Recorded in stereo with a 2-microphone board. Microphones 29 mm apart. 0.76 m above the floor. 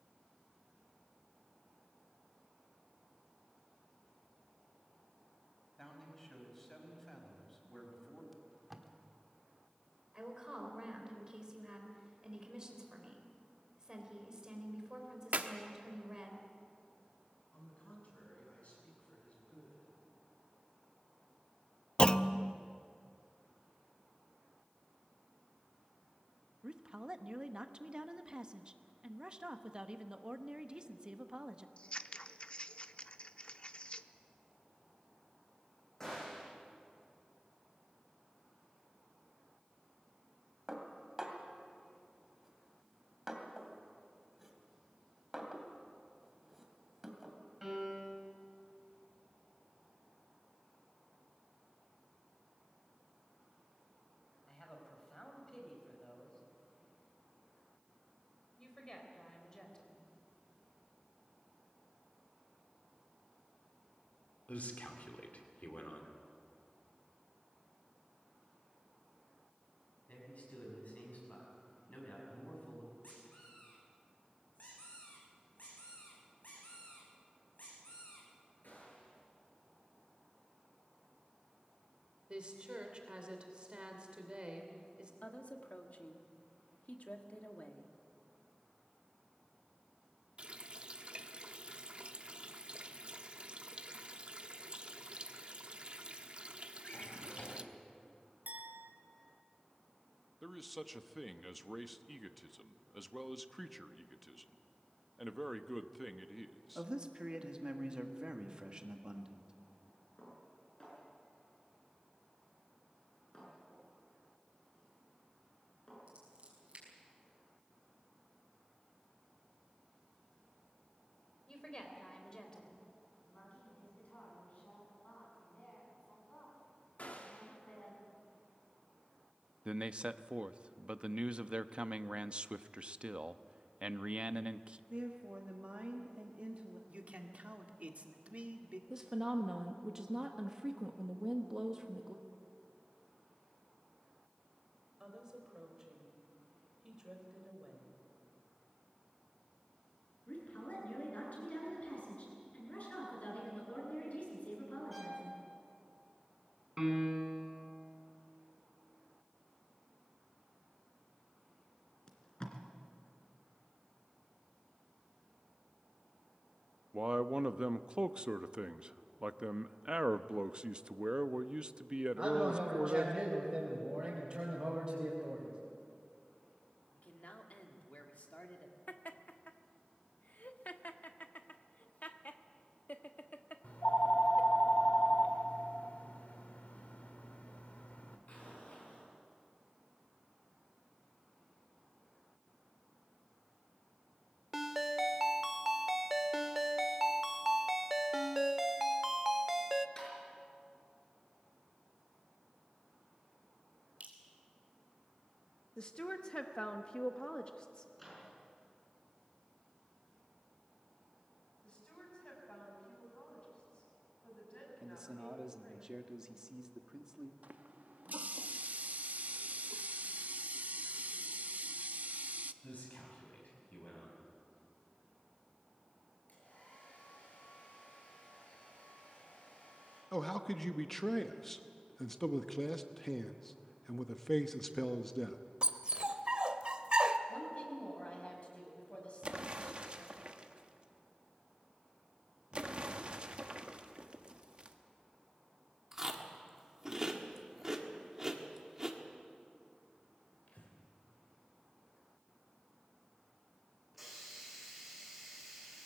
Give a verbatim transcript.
Sounding showed seven fathoms, where before... I will call around in case you have any commissions for me, said he, standing before Princess Leia, turning red. On the contrary, I speak for his good. Ruth Powlett nearly knocked me down in the passage, and rushed off without even the ordinary decency of apology. Pity for those. You forget that I am a gentleman. Let us calculate, he went on. There he stood in the same spot, no doubt more full of... This church, as it stands today, is others approaching. He drifted away. There is such a thing as race egotism, as well as creature egotism, and a very good thing it is. Of this period, his memories are very fresh and abundant. You forget that I am a gentleman. Marquis and his guitar were shut up a lot from there and set off. Then they set forth, but the news of their coming ran swifter still, and Rhiannon and... Therefore, the mind and intellect, you can count its three big... This phenomenon, which is not unfrequent when the wind blows from the... Gl- Others approaching, he drifted away. Ruth Powlett nearly knocked me down in the passage, and rushed off without even the ordinary decency of apologizing. Why, one of them cloak sort of things, like them Arab blokes used to wear, what used to be at Earl's Court. I'm going to check in with them in the morning and turn them over to the authorities. We can now end where we started it. The Stuarts have found few apologists. The Stuarts have found few apologists for the dead. In the sonatas and concertos, he sees the princely. Let us calculate, he went on. Oh, how could you betray us? And stood with clasped hands and with a face as pale as death. One thing more I have to do before the sun.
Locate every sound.
5.8 s a man speaking: 10° left (ahead or behind), 4.5 m
8.3 s tape being pulled: 5° right (ahead or behind), 1.3 m
10.1 s a woman speaking: 25° right (ahead or behind), 4 m
15.3 s a clap: 70° right (ahead or behind), 1.2 m
17.5 s a man speaking: 50° left (ahead or behind), 7 m
22.0 s a clunk: 35° left (ahead or behind), 0.5 m
26.6 s a woman speaking: 35° right (ahead or behind), 1.0 m
31.8 s scissors: 40° left (ahead or behind), 0.6 m
36.0 s a gunshot: 20° left (ahead or behind), 8.5 m
40.7 s dishes clattering: 10° right (ahead or behind), 3 m
47.6 s a piano: 10° right (ahead or behind), 4.5 m
54.5 s a man speaking: 20° left (ahead or behind), 4.5 m
58.6 s a woman speaking: 25° left (ahead or behind), 4 m
64.5 s a man speaking: 60° left (ahead or behind), 2.5 m
70.1 s a man speaking: 60° left (ahead or behind), 6.5 m
73.0 s a squeak: 75° left (ahead or behind), 5 m
78.6 s a gunshot: 85° left, 7.5 m
82.3 s a woman speaking: 40° right (ahead or behind), 2.5 m
85.2 s a woman speaking: 55° left (ahead or behind), 1.6 m
90.4 s a running tap: 40° right (ahead or behind), 0.9 m
96.8 s a drawer: 50° left (ahead or behind), 3 m
98.5 s a clink: 80° right, 3.5 m
100.4 s a man speaking: centre (ahead or behind), 0.8 m
106.8 s a man speaking: 35° right (ahead or behind), 1.5 m
110.2 s dishes clattering: 30° left (ahead or behind), 7.5 m
116.1 s scissors: 45° right (ahead or behind), 5.5 m
121.5 s a woman speaking: 30° left (ahead or behind), 3.5 m
123.2 s a woman speaking: 55° left (ahead or behind), 8 m
127.0 s a gunshot: 65° left (ahead or behind), 1.9 m
129.7 s a man speaking: 40° right (ahead or behind), 0.6 m
134.9 s a woman speaking: 50° right (ahead or behind), 1.4 m
136.9 s a man speaking: 55° right (ahead or behind), 1.8 m
138.9 s a woman speaking: 25° right (ahead or behind), 1.2 m
145.0 s a woman speaking: 25° right (ahead or behind), 4 m
150.3 s a woman speaking: 60° left (ahead or behind), 8.5 m
154.9 s a violin: centre (ahead or behind), 3 m
156.8 s a piano: 15° right (ahead or behind), 3 m
162.1 s tape being pulled: 30° left (ahead or behind), 2.5 m
166.9 s a man speaking: 35° right (ahead or behind), 0.5 m
172.2 s a man speaking: 40° right (ahead or behind), 3.5 m
176.9 s a man speaking: 65° left (ahead or behind), 2 m
178.9 s laughter: 70° left (ahead or behind), 1.0 m
183.6 s a phone ringing: 65° left (ahead or behind), 1.7 m
188.3 s an explosion: 60° left (ahead or behind), 7.5 m
194.5 s a ringtone: 5° right (ahead or behind), 0.8 m
200.0 s tapping: 20° left (ahead or behind), 5.5 m
204.0 s dripping: 65° right (ahead or behind), 3 m
205.8 s a woman speaking: 35° left (ahead or behind), 0.9 m
207.9 s a microwave: 10° left (ahead or behind), 6 m
211.6 s a woman speaking: 40° left (ahead or behind), 6.5 m
214.8 s a man speaking: 25° right (ahead or behind), 1.5 m
217.4 s a running tap: 65° right (ahead or behind), 0.5 m
222.6 s a man speaking: 85° left, 5 m
226.3 s a hair dryer: 70° left (ahead or behind), 7.5 m
230.1 s a man speaking: 10° left (ahead or behind), 0.7 m
235.6 s a dog barking: 35° right (ahead or behind), 0.9 m
237.3 s a woman speaking: 50° left (ahead or behind), 5 m
239.2 s an explosion: 40° right (ahead or behind), 1.4 m
245.9 s chewing: 20° right (ahead or behind), 1.7 m
250.5 s breathing: 70° left (ahead or behind), 3 m
253.9 s a hiss: centre (ahead or behind), 8.5 m